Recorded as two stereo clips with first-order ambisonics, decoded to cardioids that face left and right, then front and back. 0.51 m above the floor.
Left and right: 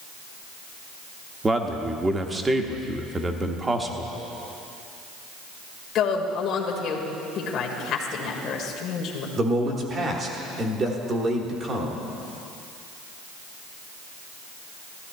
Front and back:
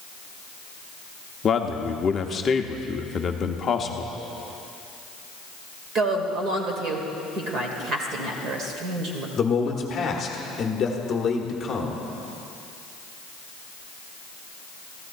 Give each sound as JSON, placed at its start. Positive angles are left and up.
{"t": 1.4, "sound": "a man speaking", "azimuth_deg": -30, "distance_m": 0.7}
{"t": 6.0, "sound": "a woman speaking", "azimuth_deg": 135, "distance_m": 1.5}
{"t": 9.4, "sound": "a man speaking", "azimuth_deg": -45, "distance_m": 1.2}